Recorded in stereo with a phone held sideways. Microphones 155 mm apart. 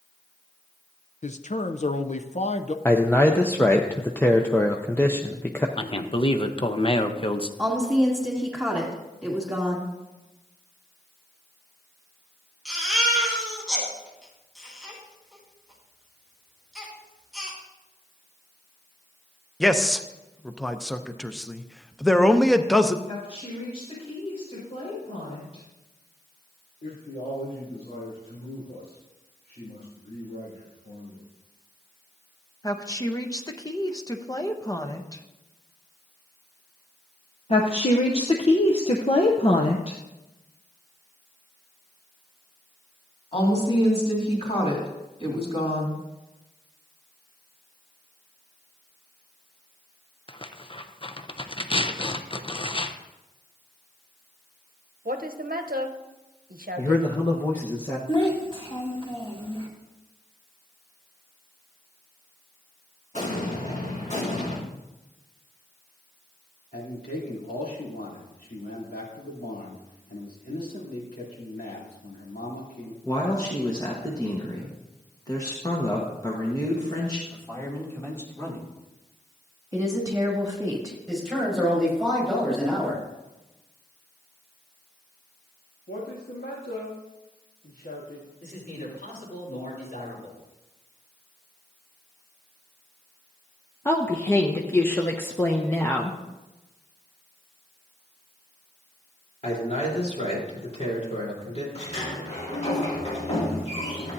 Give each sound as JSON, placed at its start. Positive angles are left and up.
{"t": 1.2, "sound": "a man speaking", "side_deg": 50, "distance_m": 0.5}
{"t": 2.9, "sound": "a man speaking", "side_deg": 15, "distance_m": 0.5}
{"t": 5.8, "sound": "a man speaking", "side_deg": 35, "distance_m": 0.8}
{"t": 7.6, "sound": "a woman speaking", "side_deg": -10, "distance_m": 2.0}
{"t": 12.7, "sound": "a baby crying", "side_deg": 0, "distance_m": 3.0}
{"t": 19.6, "sound": "a man speaking", "side_deg": 5, "distance_m": 0.6}
{"t": 23.1, "sound": "a woman speaking", "side_deg": 40, "distance_m": 5.5}
{"t": 26.8, "sound": "a man speaking", "side_deg": 90, "distance_m": 3.0}
{"t": 32.6, "sound": "a woman speaking", "side_deg": 25, "distance_m": 0.8}
{"t": 37.5, "sound": "a woman speaking", "side_deg": 40, "distance_m": 0.7}
{"t": 43.3, "sound": "a woman speaking", "side_deg": 40, "distance_m": 3.0}
{"t": 50.3, "sound": "tearing paper", "side_deg": 30, "distance_m": 0.5}
{"t": 55.0, "sound": "a woman speaking", "side_deg": -70, "distance_m": 0.8}
{"t": 56.8, "sound": "a man speaking", "side_deg": 30, "distance_m": 1.1}
{"t": 58.1, "sound": "a child speaking", "side_deg": 30, "distance_m": 2.0}
{"t": 63.1, "sound": "an explosion", "side_deg": 50, "distance_m": 3.0}
{"t": 66.7, "sound": "a man speaking", "side_deg": 85, "distance_m": 3.5}
{"t": 73.0, "sound": "a man speaking", "side_deg": 25, "distance_m": 1.3}
{"t": 77.3, "sound": "a man speaking", "side_deg": 15, "distance_m": 2.5}
{"t": 79.7, "sound": "a woman speaking", "side_deg": -25, "distance_m": 2.5}
{"t": 81.1, "sound": "a man speaking", "side_deg": 0, "distance_m": 5.5}
{"t": 85.9, "sound": "a woman speaking", "side_deg": 80, "distance_m": 1.6}
{"t": 88.4, "sound": "a man speaking", "side_deg": 75, "distance_m": 4.0}
{"t": 93.8, "sound": "a woman speaking", "side_deg": 15, "distance_m": 0.7}
{"t": 99.4, "sound": "a man speaking", "side_deg": 45, "distance_m": 3.5}
{"t": 101.8, "sound": "a sliding door", "side_deg": 45, "distance_m": 2.5}